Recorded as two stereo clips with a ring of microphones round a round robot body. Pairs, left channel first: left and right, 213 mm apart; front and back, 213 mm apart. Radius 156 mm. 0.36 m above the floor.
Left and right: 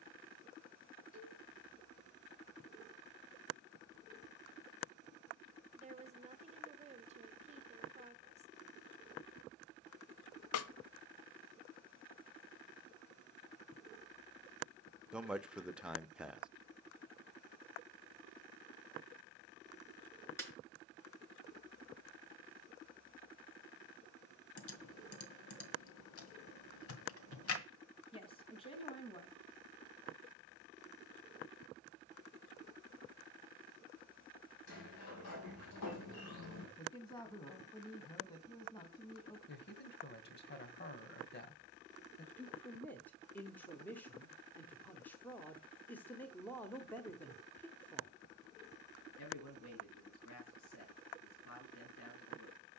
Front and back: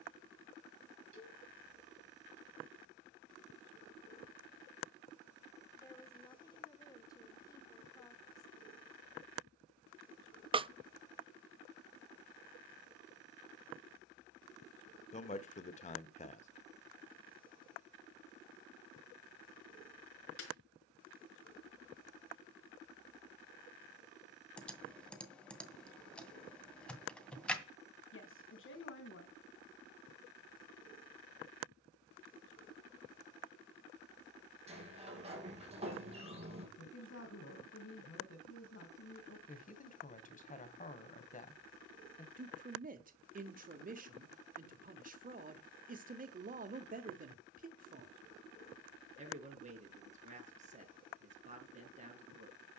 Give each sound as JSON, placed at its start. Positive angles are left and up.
{"t": 1.1, "sound": "a cowbell", "azimuth_deg": 160, "distance_m": 5.5}
{"t": 5.8, "sound": "a woman speaking", "azimuth_deg": -60, "distance_m": 1.1}
{"t": 10.5, "sound": "a snare drum", "azimuth_deg": 110, "distance_m": 0.6}
{"t": 15.1, "sound": "a man speaking", "azimuth_deg": -5, "distance_m": 0.9}
{"t": 20.4, "sound": "a snare drum", "azimuth_deg": 10, "distance_m": 5.5}
{"t": 24.6, "sound": "typing on a keyboard", "azimuth_deg": 85, "distance_m": 2.0}
{"t": 28.1, "sound": "a woman speaking", "azimuth_deg": 25, "distance_m": 4.5}
{"t": 34.7, "sound": "a sliding door", "azimuth_deg": 115, "distance_m": 5.5}
{"t": 36.8, "sound": "a woman speaking", "azimuth_deg": 20, "distance_m": 3.0}
{"t": 39.5, "sound": "a man speaking", "azimuth_deg": 55, "distance_m": 2.5}
{"t": 42.4, "sound": "a man speaking", "azimuth_deg": 170, "distance_m": 1.2}
{"t": 49.2, "sound": "a man speaking", "azimuth_deg": 125, "distance_m": 5.0}